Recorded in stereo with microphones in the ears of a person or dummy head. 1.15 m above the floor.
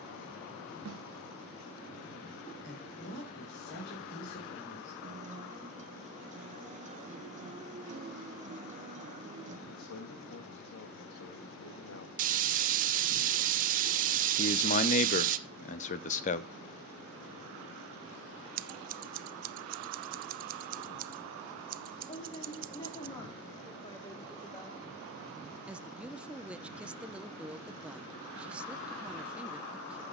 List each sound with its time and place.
0.8 s a snare drum: 75° right (ahead or behind), 0.6 m
2.6 s a woman speaking: 60° left (ahead or behind), 4.5 m
5.0 s a guitar: 40° right (ahead or behind), 0.5 m
9.7 s a man speaking: 75° left (ahead or behind), 1.4 m
12.2 s frying: 35° right (ahead or behind), 0.8 m
14.4 s a man speaking: 40° left (ahead or behind), 0.8 m
18.6 s scissors: 40° right (ahead or behind), 0.7 m
22.1 s a woman speaking: 25° left (ahead or behind), 2 m
25.7 s a woman speaking: centre (ahead or behind), 0.7 m